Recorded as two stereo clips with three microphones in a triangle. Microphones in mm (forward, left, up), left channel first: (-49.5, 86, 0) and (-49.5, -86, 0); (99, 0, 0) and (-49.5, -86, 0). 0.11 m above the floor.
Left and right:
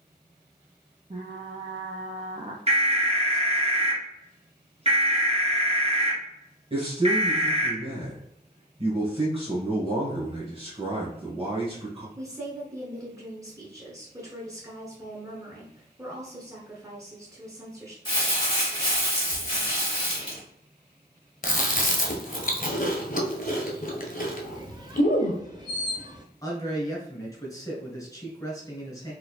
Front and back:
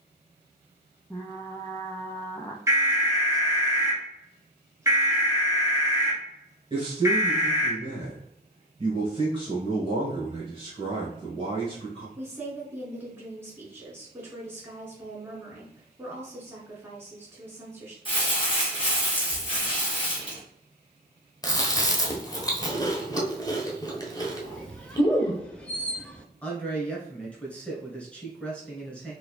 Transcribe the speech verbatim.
If still you think me mad, you will think so no longer when I describe the wise recall. We say that the omitted dream speeches, which were disguised by a murmuring, were also sacrifices to a censorship. Andrei Yefimych would sit with his cheek resting in his hand.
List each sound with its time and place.
1.1 s frying: 45° right, 0.6 m
2.7 s an alarm: 90° right, 1.0 m
6.7 s a man speaking: 115° right, 1.6 m
12.2 s a woman speaking: 100° right, 1.1 m
18.1 s crumpling: 55° left, 1.7 m
21.4 s chewing: 95° left, 0.9 m
24.4 s a squeak: 50° right, 0.6 m
26.4 s a man speaking: 100° left, 1.3 m